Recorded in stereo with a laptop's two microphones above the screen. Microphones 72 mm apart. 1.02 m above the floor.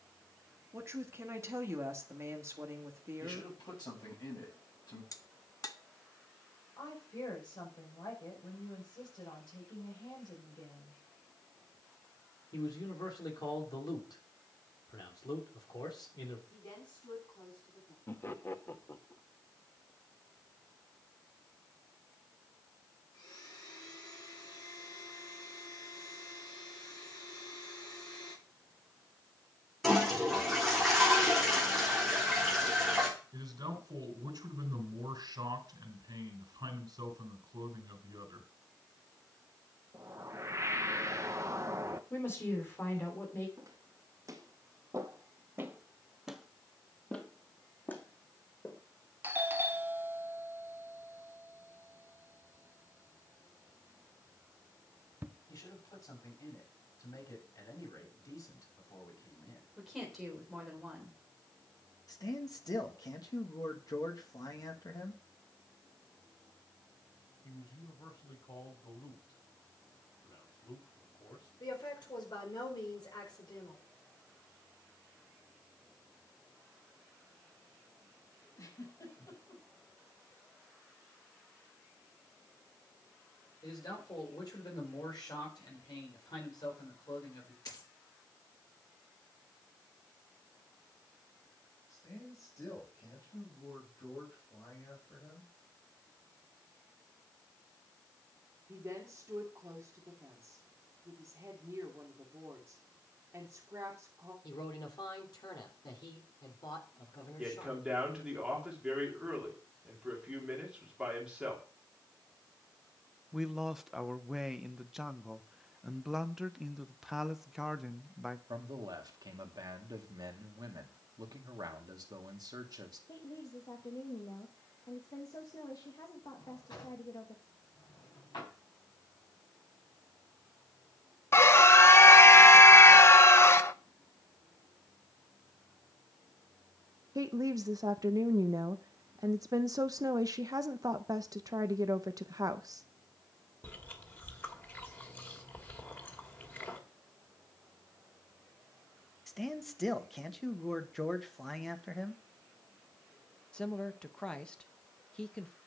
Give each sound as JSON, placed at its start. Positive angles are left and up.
{"t": 0.7, "sound": "a woman speaking", "side_deg": -40, "distance_m": 1.4}
{"t": 3.2, "sound": "a man speaking", "side_deg": 80, "distance_m": 7.5}
{"t": 5.1, "sound": "a crack", "side_deg": 55, "distance_m": 0.9}
{"t": 6.8, "sound": "a woman speaking", "side_deg": 80, "distance_m": 5.5}
{"t": 12.5, "sound": "a man speaking", "side_deg": 75, "distance_m": 3.0}
{"t": 16.5, "sound": "a woman speaking", "side_deg": 85, "distance_m": 7.5}
{"t": 18.1, "sound": "laughter", "side_deg": 35, "distance_m": 1.5}
{"t": 23.1, "sound": "a blender", "side_deg": 70, "distance_m": 4.0}
{"t": 29.8, "sound": "a toilet flushing", "side_deg": 0, "distance_m": 3.5}
{"t": 33.3, "sound": "a man speaking", "side_deg": -75, "distance_m": 3.0}
{"t": 39.9, "sound": "a whoosh", "side_deg": -45, "distance_m": 0.8}
{"t": 42.1, "sound": "a woman speaking", "side_deg": 35, "distance_m": 2.5}
{"t": 43.6, "sound": "footsteps", "side_deg": -55, "distance_m": 2.5}
{"t": 49.2, "sound": "a doorbell", "side_deg": -30, "distance_m": 0.8}
{"t": 55.5, "sound": "a man speaking", "side_deg": 65, "distance_m": 6.0}
{"t": 59.8, "sound": "a woman speaking", "side_deg": 0, "distance_m": 3.5}
{"t": 62.1, "sound": "a man speaking", "side_deg": 60, "distance_m": 1.5}
{"t": 67.4, "sound": "a man speaking", "side_deg": 85, "distance_m": 5.0}
{"t": 71.6, "sound": "a woman speaking", "side_deg": 80, "distance_m": 4.5}
{"t": 78.6, "sound": "a giggle", "side_deg": 55, "distance_m": 6.0}
{"t": 83.6, "sound": "a man speaking", "side_deg": 75, "distance_m": 4.5}
{"t": 87.7, "sound": "a dropped coin", "side_deg": 65, "distance_m": 4.0}
{"t": 91.9, "sound": "a man speaking", "side_deg": 55, "distance_m": 5.0}
{"t": 98.7, "sound": "a woman speaking", "side_deg": -30, "distance_m": 2.5}
{"t": 104.4, "sound": "a man speaking", "side_deg": 80, "distance_m": 3.0}
{"t": 107.4, "sound": "a man speaking", "side_deg": -15, "distance_m": 3.0}
{"t": 113.3, "sound": "a man speaking", "side_deg": -5, "distance_m": 0.6}
{"t": 118.5, "sound": "a man speaking", "side_deg": -70, "distance_m": 2.0}
{"t": 123.1, "sound": "a woman speaking", "side_deg": 55, "distance_m": 1.6}
{"t": 126.4, "sound": "a drawer", "side_deg": 85, "distance_m": 4.5}
{"t": 131.3, "sound": "a scream", "side_deg": 35, "distance_m": 0.6}
{"t": 137.2, "sound": "a woman speaking", "side_deg": -55, "distance_m": 0.6}
{"t": 143.6, "sound": "chewing", "side_deg": 30, "distance_m": 2.0}
{"t": 149.3, "sound": "a man speaking", "side_deg": 0, "distance_m": 1.2}
{"t": 153.5, "sound": "a woman speaking", "side_deg": 15, "distance_m": 0.7}